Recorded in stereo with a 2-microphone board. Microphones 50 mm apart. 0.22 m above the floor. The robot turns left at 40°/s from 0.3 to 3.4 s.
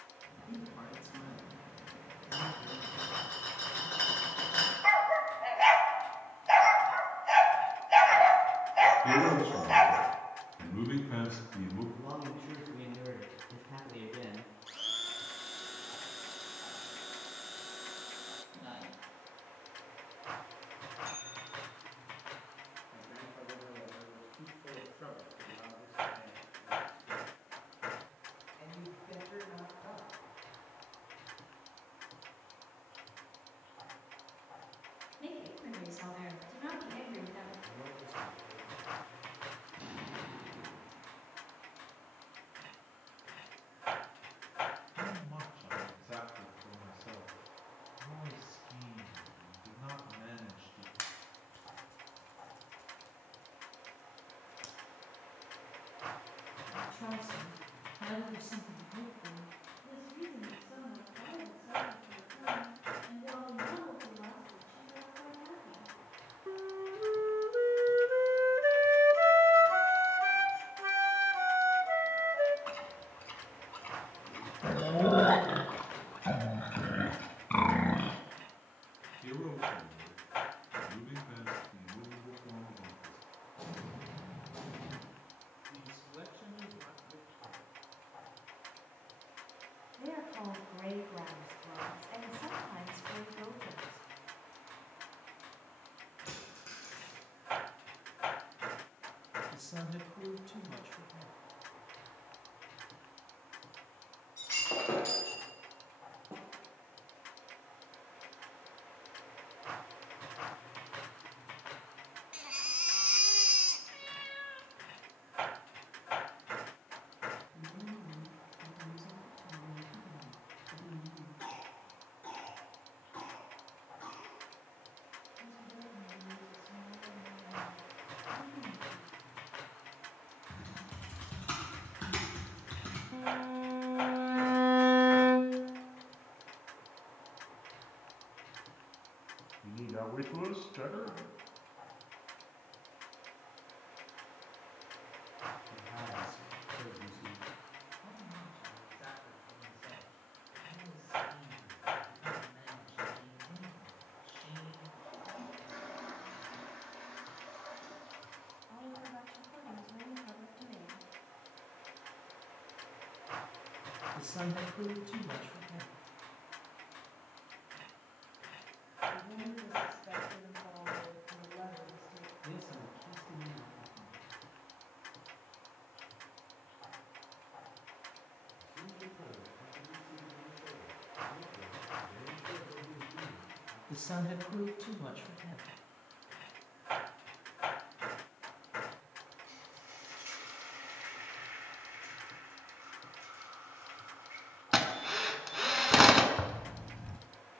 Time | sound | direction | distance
0.5 | a man speaking | 85° left | 1.9 m
2.3 | a rattle | 55° left (ahead or behind) | 2 m
4.8 | a dog barking | 5° right (ahead or behind) | 1.1 m
9.0 | a man speaking | 45° left (ahead or behind) | 2 m
12.0 | a man speaking | 50° right (ahead or behind) | 3.5 m
14.7 | a blender | 5° right (ahead or behind) | 0.6 m
18.5 | a man speaking | 35° right (ahead or behind) | 2.5 m
21.0 | a bell | 55° right (ahead or behind) | 2.5 m
22.9 | a man speaking | 55° left (ahead or behind) | 2 m
28.6 | a man speaking | 40° left (ahead or behind) | 3.5 m
35.2 | a woman speaking | centre (ahead or behind) | 4 m
37.6 | a man speaking | 30° right (ahead or behind) | 3.5 m
39.7 | an explosion | 35° right (ahead or behind) | 0.8 m
45.0 | a man speaking | 25° right (ahead or behind) | 1.5 m
51.0 | a pop | 65° left (ahead or behind) | 1.0 m
56.7 | a woman speaking | 45° left (ahead or behind) | 1.5 m
59.8 | a woman speaking | 75° left (ahead or behind) | 4.5 m
66.5 | a flute | 85° right | 0.5 m
72.7 | chewing | 40° left (ahead or behind) | 0.6 m
79.2 | a man speaking | 40° left (ahead or behind) | 1.9 m
83.6 | an explosion | 25° left (ahead or behind) | 2.5 m
85.7 | a man speaking | 50° right (ahead or behind) | 2 m
90.0 | a woman speaking | 45° right (ahead or behind) | 1.5 m
96.3 | a dropped coin | 75° left (ahead or behind) | 3.5 m
99.5 | a woman speaking | centre (ahead or behind) | 1.1 m
104.4 | breaking glass | 75° left (ahead or behind) | 4 m
106.3 | a snare drum | 65° right (ahead or behind) | 3.5 m
112.3 | a baby crying | 30° right (ahead or behind) | 0.5 m
113.9 | a cat meowing | 20° left (ahead or behind) | 0.7 m
117.5 | a woman speaking | 10° left (ahead or behind) | 1.9 m
121.4 | a cough | 40° left (ahead or behind) | 4 m
125.4 | a woman speaking | 65° left (ahead or behind) | 3.5 m
130.5 | typing on a keyboard | 35° left (ahead or behind) | 2.5 m
133.1 | a violin | 55° right (ahead or behind) | 0.6 m
139.6 | a man speaking | 20° left (ahead or behind) | 1.0 m
145.7 | a man speaking | 60° right (ahead or behind) | 3.5 m
148.0 | a man speaking | 30° left (ahead or behind) | 2.5 m
154.9 | a toilet flushing | 20° left (ahead or behind) | 3 m
158.7 | a woman speaking | 20° left (ahead or behind) | 1.3 m
164.2 | a woman speaking | 25° right (ahead or behind) | 1.2 m
169.1 | a woman speaking | 20° right (ahead or behind) | 1.3 m
172.4 | a man speaking | 45° left (ahead or behind) | 2 m
178.6 | a man speaking | 35° left (ahead or behind) | 3 m
183.9 | a woman speaking | 25° left (ahead or behind) | 1.1 m
189.5 | frying | 65° right (ahead or behind) | 3.5 m
194.7 | a drill | 5° right (ahead or behind) | 0.9 m
196.4 | tearing paper | 20° left (ahead or behind) | 0.6 m